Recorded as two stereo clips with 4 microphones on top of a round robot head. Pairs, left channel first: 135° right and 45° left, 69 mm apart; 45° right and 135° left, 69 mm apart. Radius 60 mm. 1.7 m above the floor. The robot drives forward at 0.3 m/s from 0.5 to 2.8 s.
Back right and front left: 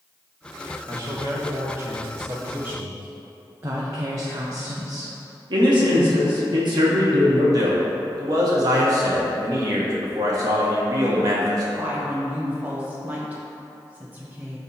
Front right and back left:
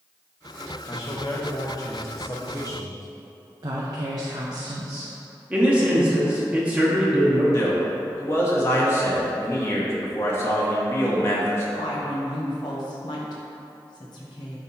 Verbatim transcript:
I shall therefore watch against the suppositions. God cares, Constance. In this instance, it certainly did no doubt. It was, as I have said, many years before I saw any real manifest light. In you false light, said Sir Kay.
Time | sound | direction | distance
0.9 | a man speaking | 5° right | 1.0 m
3.6 | a woman speaking | 100° left | 0.6 m
5.5 | a man speaking | 60° left | 1.5 m
7.5 | a man speaking | 5° left | 1.2 m
11.8 | a woman speaking | 20° right | 0.9 m